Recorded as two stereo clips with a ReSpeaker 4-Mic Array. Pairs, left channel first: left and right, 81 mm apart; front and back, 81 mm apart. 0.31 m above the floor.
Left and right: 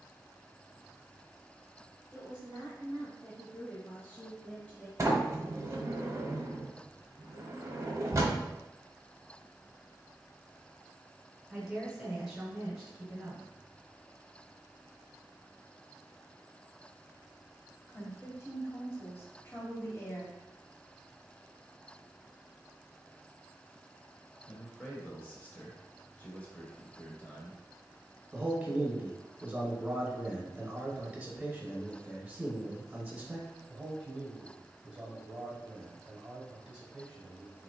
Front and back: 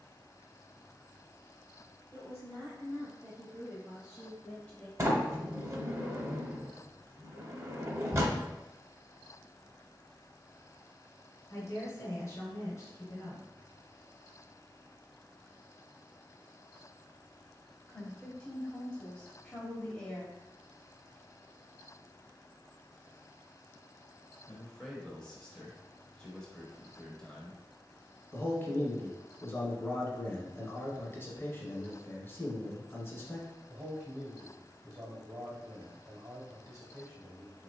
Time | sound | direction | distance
2.1 | a woman speaking | 145° left | 1.9 m
5.0 | a sliding door | 135° right | 0.7 m
11.5 | a woman speaking | straight ahead | 1.6 m
17.9 | a woman speaking | 65° left | 1.3 m
24.5 | a man speaking | 65° left | 0.9 m
28.3 | a man speaking | 30° right | 1.0 m
33.7 | a man speaking | 160° right | 1.4 m